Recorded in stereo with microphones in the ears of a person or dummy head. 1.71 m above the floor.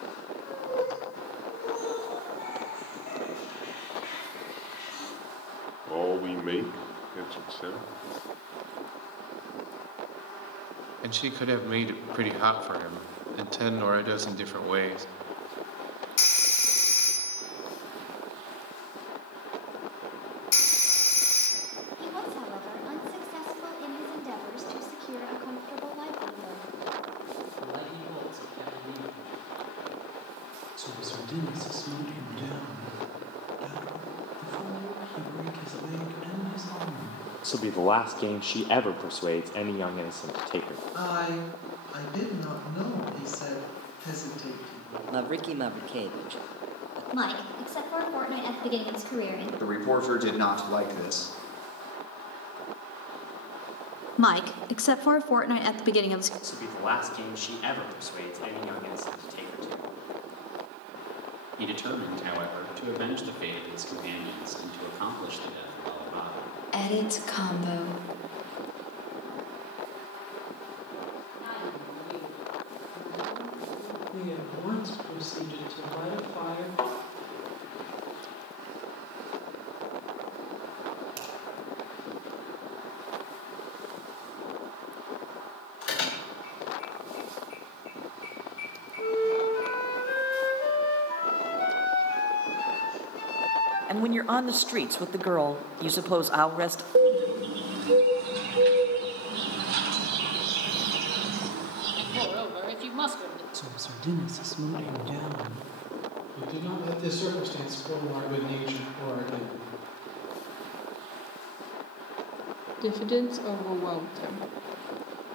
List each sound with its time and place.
0.5 s laughter: 75° left (ahead or behind), 7 m; by 5.1 s 50° left (ahead or behind), 3 m
5.9 s a man speaking: 5° left (ahead or behind), 1.2 m
11.0 s a man speaking: 80° right, 0.9 m
16.2 s a phone ringing: 70° left (ahead or behind), 2.5 m
22.0 s a woman speaking: centre (ahead or behind), 3 m
27.6 s a man speaking: 20° right (ahead or behind), 6 m
30.8 s a woman speaking: 5° left (ahead or behind), 4 m
37.4 s a man speaking: 25° left (ahead or behind), 0.6 m
40.9 s a woman speaking: 75° left (ahead or behind), 8.5 m
45.1 s a man speaking: 40° right (ahead or behind), 0.8 m
47.1 s a woman speaking: 30° left (ahead or behind), 2.5 m
49.6 s a man speaking: 70° left (ahead or behind), 1.7 m
54.2 s a woman speaking: 70° left (ahead or behind), 0.6 m
56.4 s a man speaking: 80° left, 2.5 m
61.6 s a man speaking: 55° right (ahead or behind), 2.5 m
66.7 s a woman speaking: 75° left (ahead or behind), 2.5 m
71.4 s a woman speaking: 60° left (ahead or behind), 4.5 m
74.1 s a woman speaking: 55° left (ahead or behind), 2.5 m
76.8 s a thud: 40° left (ahead or behind), 3 m
81.2 s a finger snap: 55° right (ahead or behind), 5.5 m
85.8 s an alarm: 90° left, 8 m
89.0 s a flute: 60° left (ahead or behind), 8.5 m
93.9 s a man speaking: 15° right (ahead or behind), 0.5 m
97.0 s a bird: 55° right (ahead or behind), 0.8 m
102.0 s a woman speaking: 35° right (ahead or behind), 1.0 m
103.5 s a woman speaking: 35° right (ahead or behind), 1.2 m
106.3 s a man speaking: 30° left (ahead or behind), 7 m
112.8 s a woman speaking: 25° left (ahead or behind), 1.1 m